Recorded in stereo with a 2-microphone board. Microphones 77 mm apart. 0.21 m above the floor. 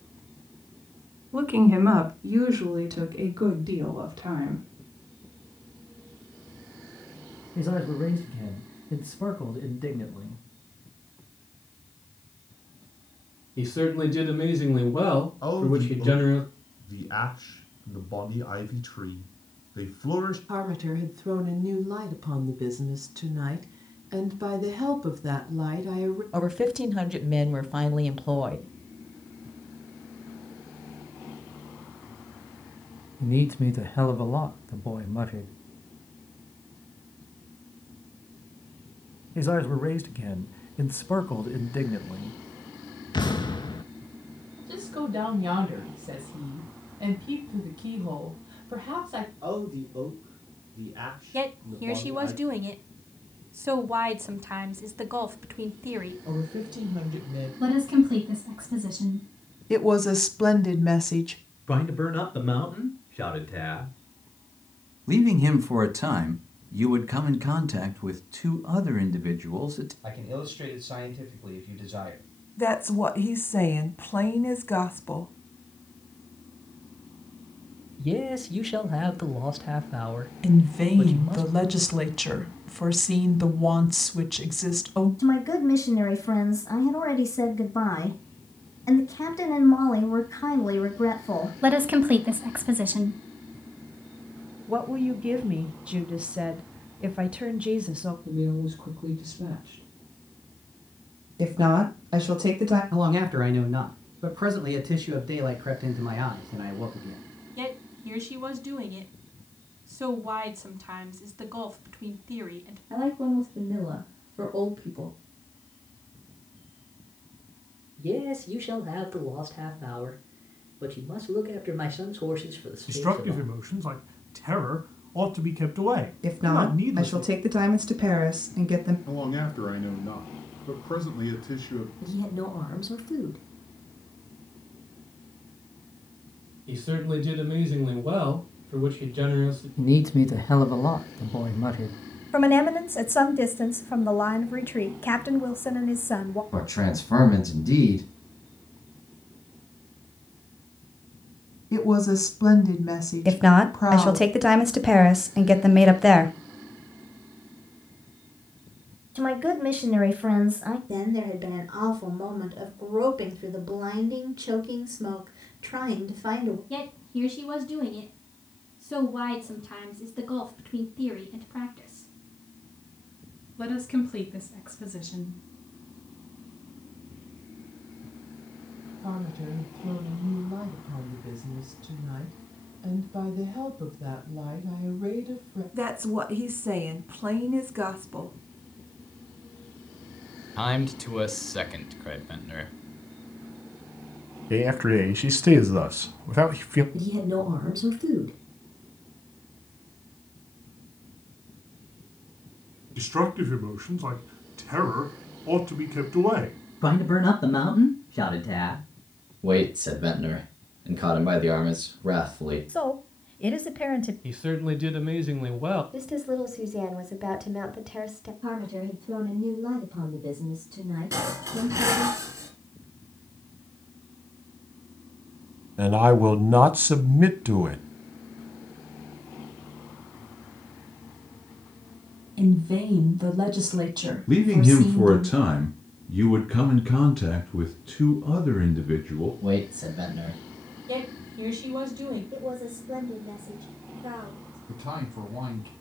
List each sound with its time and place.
1.3 s a woman speaking: 20° right (ahead or behind), 1.6 m; by 4.7 s 70° right (ahead or behind), 4.5 m
7.5 s a man speaking: 25° left (ahead or behind), 1.9 m
13.6 s a man speaking: 40° left (ahead or behind), 3 m
15.4 s a man speaking: 60° left (ahead or behind), 2 m
20.5 s a woman speaking: 50° right (ahead or behind), 2.5 m
26.3 s a woman speaking: 5° right (ahead or behind), 1.2 m
33.2 s a man speaking: 30° left (ahead or behind), 1.1 m
39.4 s a man speaking: 30° left (ahead or behind), 1.0 m
43.1 s an explosion: 75° left (ahead or behind), 1.0 m
44.6 s a woman speaking: 65° right (ahead or behind), 6.5 m
49.4 s a man speaking: 70° right (ahead or behind), 5 m
51.3 s a woman speaking: 35° right (ahead or behind), 1.2 m
56.2 s a woman speaking: 65° right (ahead or behind), 3.5 m
57.6 s a woman speaking: 80° right, 6.5 m
59.7 s a woman speaking: 5° left (ahead or behind), 1.4 m
61.7 s a man speaking: 20° left (ahead or behind), 4 m
65.1 s a man speaking: 40° right (ahead or behind), 1.3 m
70.0 s a man speaking: 70° right (ahead or behind), 7 m
72.6 s a woman speaking: 30° left (ahead or behind), 1.4 m
78.0 s a man speaking: centre (ahead or behind), 1.1 m
80.4 s a woman speaking: centre (ahead or behind), 1.6 m
85.2 s a woman speaking: 45° left (ahead or behind), 2 m
91.6 s a woman speaking: 25° right (ahead or behind), 1.2 m
94.7 s a woman speaking: 15° right (ahead or behind), 1.0 m
98.2 s a woman speaking: 70° right (ahead or behind), 3.5 m
101.4 s a woman speaking: 65° right (ahead or behind), 5 m
102.9 s a man speaking: 60° right (ahead or behind), 2.5 m
107.6 s a woman speaking: 40° right (ahead or behind), 2.5 m
112.9 s a woman speaking: 45° right (ahead or behind), 3.5 m
118.0 s a man speaking: 30° right (ahead or behind), 4 m
122.9 s a man speaking: 45° right (ahead or behind), 1.6 m
126.2 s a woman speaking: 65° right (ahead or behind), 2.5 m
129.1 s a man speaking: 65° left (ahead or behind), 2.5 m
132.0 s a woman speaking: 55° left (ahead or behind), 2.5 m
136.7 s a man speaking: 75° right (ahead or behind), 6.5 m
139.8 s a man speaking: 45° left (ahead or behind), 1.3 m
142.3 s a woman speaking: 30° left (ahead or behind), 1.3 m
146.5 s a man speaking: 45° left (ahead or behind), 3.5 m
151.7 s a woman speaking: 50° left (ahead or behind), 2.0 m
153.2 s a woman speaking: 5° right (ahead or behind), 1.0 m
159.2 s a woman speaking: 20° right (ahead or behind), 1.6 m
160.9 s a woman speaking: 60° right (ahead or behind), 3.5 m
166.7 s a woman speaking: 10° left (ahead or behind), 2.5 m
173.6 s a woman speaking: 15° left (ahead or behind), 3.5 m
179.0 s a woman speaking: 65° right (ahead or behind), 6 m
185.7 s a woman speaking: 25° right (ahead or behind), 2.0 m
190.6 s a man speaking: 5° left (ahead or behind), 1.4 m
194.5 s a man speaking: 35° right (ahead or behind), 1.3 m
196.9 s a woman speaking: 55° right (ahead or behind), 4.5 m
203.0 s a man speaking: 40° right (ahead or behind), 2.5 m
206.8 s a man speaking: 50° left (ahead or behind), 2.5 m
209.4 s a man speaking: 70° right (ahead or behind), 4 m
212.7 s a woman speaking: 15° left (ahead or behind), 0.9 m
214.2 s a man speaking: 15° right (ahead or behind), 1.2 m
215.9 s a woman speaking: 10° right (ahead or behind), 1.6 m
218.4 s a woman speaking: 75° right (ahead or behind), 5 m
221.1 s dishes clattering: 45° right (ahead or behind), 3 m
225.8 s a man speaking: 25° right (ahead or behind), 1.0 m
232.4 s a woman speaking: 65° right (ahead or behind), 6 m
234.3 s a man speaking: 5° left (ahead or behind), 2.5 m
239.4 s a man speaking: 65° right (ahead or behind), 6.5 m
240.9 s a woman speaking: 65° right (ahead or behind), 6 m
242.3 s a woman speaking: 75° right (ahead or behind), 6 m
244.7 s a man speaking: 75° right (ahead or behind), 6 m